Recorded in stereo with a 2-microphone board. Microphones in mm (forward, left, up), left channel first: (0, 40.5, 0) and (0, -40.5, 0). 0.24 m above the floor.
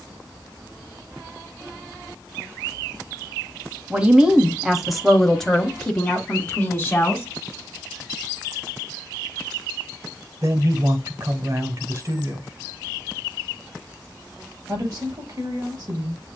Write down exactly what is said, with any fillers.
What do you mean? Asked the slow little turtle, peeping out from between his shells. Then he'd want to come round to the studio. Out of simple curiosity,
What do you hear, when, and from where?
3.9 s a woman speaking: 15° right (ahead or behind), 1.1 m; by 7.3 s 20° left (ahead or behind), 1.6 m
10.4 s a man speaking: 40° right (ahead or behind), 1.7 m
14.7 s a woman speaking: 45° right (ahead or behind), 5.5 m